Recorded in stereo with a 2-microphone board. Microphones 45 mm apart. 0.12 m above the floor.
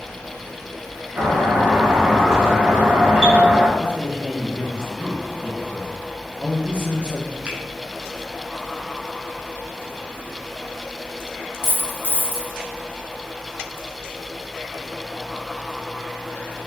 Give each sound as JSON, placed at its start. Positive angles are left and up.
{"t": 1.2, "sound": "a doorbell", "side_deg": -35, "distance_m": 1.8}
{"t": 3.8, "sound": "a man speaking", "side_deg": -30, "distance_m": 1.9}
{"t": 7.5, "sound": "a finger snap", "side_deg": -25, "distance_m": 0.9}
{"t": 11.6, "sound": "a dropped coin", "side_deg": 35, "distance_m": 1.3}